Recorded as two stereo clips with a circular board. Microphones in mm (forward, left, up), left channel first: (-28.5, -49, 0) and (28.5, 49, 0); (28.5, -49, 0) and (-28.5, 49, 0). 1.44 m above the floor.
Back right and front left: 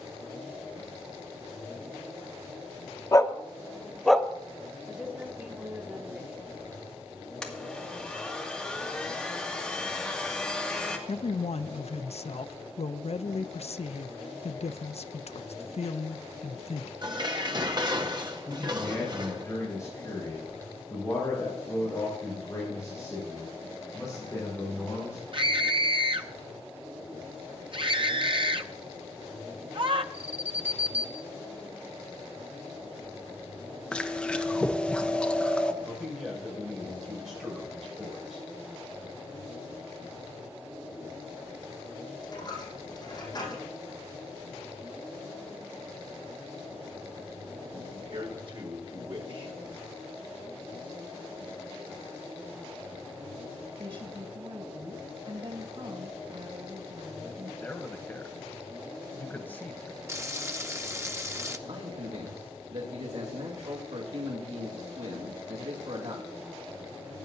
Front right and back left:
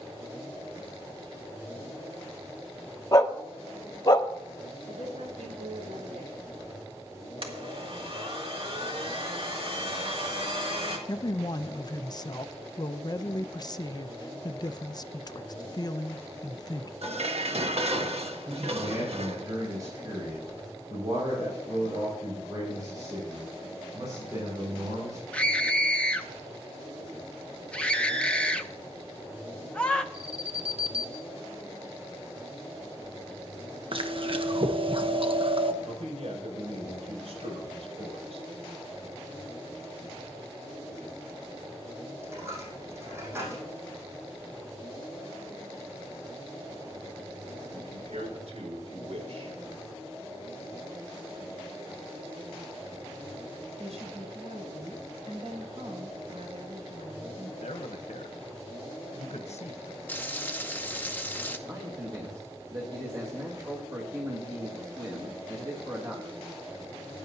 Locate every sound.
3.1 s a dog barking: 95° right, 1.0 m; by 4.3 s 25° right, 1.2 m
4.9 s a woman speaking: 135° left, 3.5 m
7.4 s a blender: 155° left, 2 m
11.1 s a man speaking: 110° right, 0.5 m
17.0 s dishes clattering: 105° left, 1.3 m
18.5 s a man speaking: 175° left, 5.5 m
25.3 s a scream: 20° left, 0.7 m
30.1 s an alarm: 135° left, 1.7 m
33.9 s chewing: 160° left, 1.0 m
35.8 s a man speaking: 145° left, 6.5 m
42.2 s a dropped coin: 175° right, 6 m
47.7 s a man speaking: 100° left, 4 m
53.8 s a woman speaking: 100° left, 6.5 m
57.6 s a man speaking: 45° right, 0.9 m
60.1 s frying: 5° left, 1.0 m
61.7 s a man speaking: 70° left, 2.5 m